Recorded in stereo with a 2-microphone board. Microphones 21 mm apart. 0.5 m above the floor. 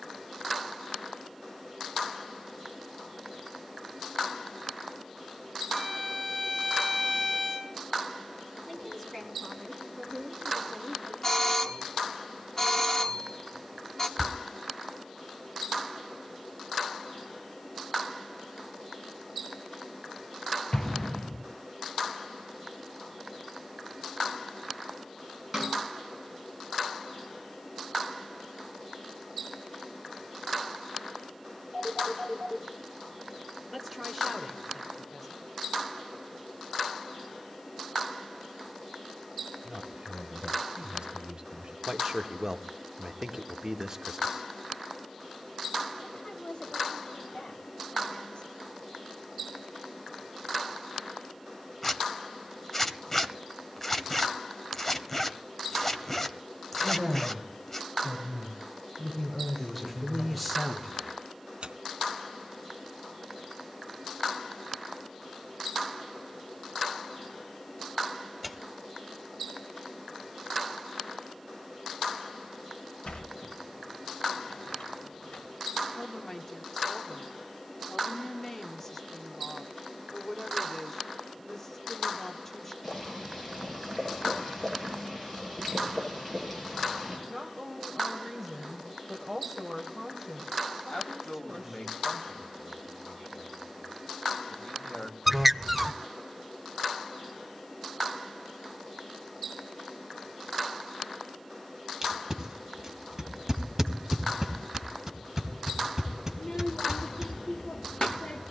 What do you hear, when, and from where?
5.7 s a violin: 10° left (ahead or behind), 6 m
8.7 s a woman speaking: 15° left (ahead or behind), 4 m
11.2 s a doorbell: 25° left (ahead or behind), 1.4 m
14.2 s a thud: 20° right (ahead or behind), 0.5 m
20.7 s an explosion: 30° left (ahead or behind), 1.9 m
25.5 s a snare drum: 10° right (ahead or behind), 9 m
31.7 s a phone ringing: 55° left (ahead or behind), 7 m
33.7 s a man speaking: 5° left (ahead or behind), 1.8 m
39.6 s a man speaking: 50° right (ahead or behind), 2.5 m
41.9 s a man speaking: 25° right (ahead or behind), 1.0 m
46.0 s a woman speaking: 60° left (ahead or behind), 3 m
51.8 s a zipper: 15° left (ahead or behind), 1.4 m
56.8 s a woman speaking: 25° left (ahead or behind), 6 m
59.6 s a man speaking: 5° left (ahead or behind), 1.4 m
61.6 s tearing paper: 60° right (ahead or behind), 0.8 m
68.4 s tearing paper: 5° right (ahead or behind), 2 m
73.0 s a sliding door: 70° left (ahead or behind), 1.6 m
75.9 s a woman speaking: 20° left (ahead or behind), 0.9 m
82.8 s boiling: 10° left (ahead or behind), 9.5 m
87.3 s a woman speaking: 15° right (ahead or behind), 2.5 m
90.9 s a man speaking: 65° left (ahead or behind), 3 m
95.3 s a bird: 5° right (ahead or behind), 0.5 m
102.0 s tape being pulled: 15° right (ahead or behind), 3.5 m
106.3 s a child speaking: 65° left (ahead or behind), 5.5 m